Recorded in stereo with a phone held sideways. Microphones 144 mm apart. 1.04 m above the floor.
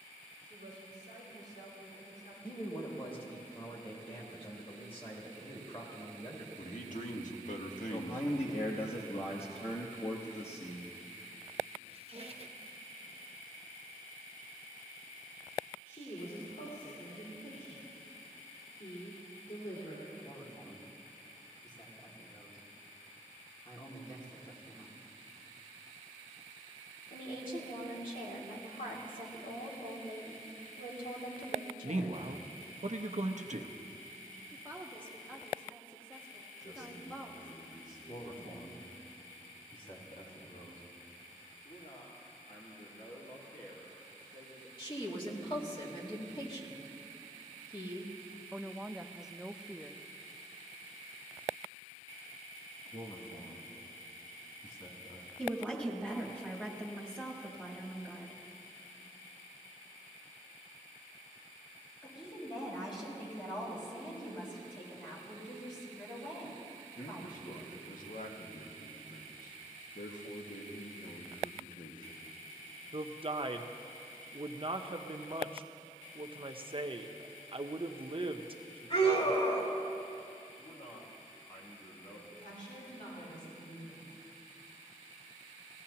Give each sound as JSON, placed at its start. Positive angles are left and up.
{"t": 0.4, "sound": "a woman speaking", "side_deg": 85, "distance_m": 5.5}
{"t": 2.4, "sound": "a man speaking", "side_deg": 40, "distance_m": 2.0}
{"t": 6.6, "sound": "a man speaking", "side_deg": 65, "distance_m": 1.5}
{"t": 7.9, "sound": "a man speaking", "side_deg": 45, "distance_m": 1.2}
{"t": 11.9, "sound": "a squeak", "side_deg": -45, "distance_m": 0.8}
{"t": 15.8, "sound": "a woman speaking", "side_deg": 55, "distance_m": 3.5}
{"t": 20.2, "sound": "a man speaking", "side_deg": 35, "distance_m": 2.5}
{"t": 27.1, "sound": "a woman speaking", "side_deg": 85, "distance_m": 2.5}
{"t": 31.8, "sound": "a man speaking", "side_deg": -60, "distance_m": 0.9}
{"t": 34.5, "sound": "a woman speaking", "side_deg": 10, "distance_m": 1.8}
{"t": 36.6, "sound": "a man speaking", "side_deg": 80, "distance_m": 4.5}
{"t": 38.1, "sound": "a man speaking", "side_deg": 70, "distance_m": 3.5}
{"t": 41.6, "sound": "a man speaking", "side_deg": 65, "distance_m": 1.8}
{"t": 44.8, "sound": "a woman speaking", "side_deg": 35, "distance_m": 2.0}
{"t": 48.5, "sound": "a woman speaking", "side_deg": -5, "distance_m": 0.6}
{"t": 52.9, "sound": "a man speaking", "side_deg": 35, "distance_m": 2.5}
{"t": 55.4, "sound": "a woman speaking", "side_deg": 10, "distance_m": 2.5}
{"t": 62.0, "sound": "a woman speaking", "side_deg": 35, "distance_m": 4.0}
{"t": 67.0, "sound": "a man speaking", "side_deg": 75, "distance_m": 1.5}
{"t": 72.9, "sound": "a man speaking", "side_deg": -40, "distance_m": 0.8}
{"t": 78.9, "sound": "a scream", "side_deg": 50, "distance_m": 4.0}
{"t": 80.6, "sound": "a man speaking", "side_deg": 50, "distance_m": 2.5}
{"t": 82.3, "sound": "a woman speaking", "side_deg": 80, "distance_m": 4.5}